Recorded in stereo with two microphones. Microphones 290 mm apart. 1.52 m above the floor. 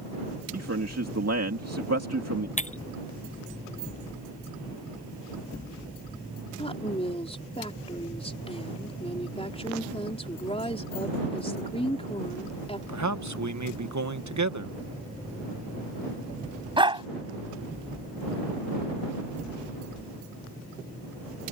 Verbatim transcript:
He furnishes the land sequestered from the... Cotton mills, factories, and manufacturing plants would rise up as the green corn... Perhaps we may be going together.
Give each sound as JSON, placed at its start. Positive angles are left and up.
{"t": 0.5, "sound": "a man speaking", "side_deg": -60}
{"t": 2.6, "sound": "breaking glass", "side_deg": 25}
{"t": 6.6, "sound": "a woman speaking", "side_deg": 20}
{"t": 12.9, "sound": "a man speaking", "side_deg": -75}
{"t": 16.8, "sound": "a dog barking", "side_deg": -15}